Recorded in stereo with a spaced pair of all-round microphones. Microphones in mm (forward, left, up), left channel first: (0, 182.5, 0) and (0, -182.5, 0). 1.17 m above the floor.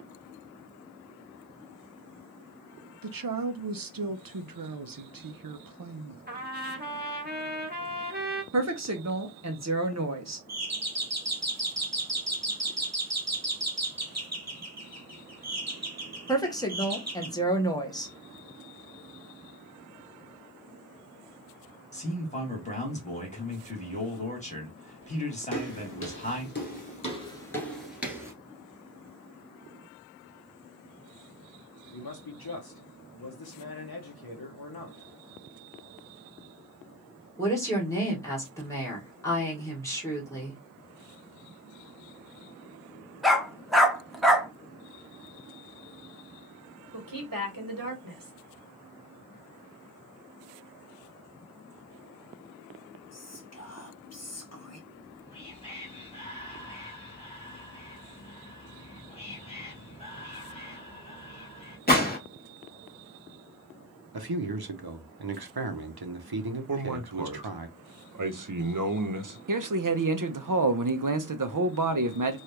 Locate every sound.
3.0 s a woman speaking: 65° right (ahead or behind), 0.5 m
6.3 s a trumpet: 25° right (ahead or behind), 0.9 m
8.5 s a woman speaking: 45° right (ahead or behind), 0.6 m
10.5 s a doorbell: 45° right (ahead or behind), 1.0 m
16.3 s a woman speaking: 10° left (ahead or behind), 0.8 m
21.9 s a man speaking: 20° left (ahead or behind), 1.5 m
25.5 s footsteps: 40° left (ahead or behind), 1.5 m; by 28.3 s 10° right (ahead or behind), 1.4 m
31.9 s a man speaking: 80° left, 0.7 m
37.4 s a woman speaking: 10° left (ahead or behind), 1.2 m
43.2 s a dog barking: centre (ahead or behind), 0.7 m
46.9 s a woman speaking: 65° right (ahead or behind), 1.3 m
53.1 s whispering: 45° left (ahead or behind), 0.7 m
54.9 s whispering: 15° left (ahead or behind), 0.6 m
61.9 s a gunshot: 25° left (ahead or behind), 1.2 m
64.1 s a man speaking: 85° right, 0.7 m
66.7 s a man speaking: 60° right (ahead or behind), 0.6 m
69.5 s a man speaking: 60° right (ahead or behind), 0.6 m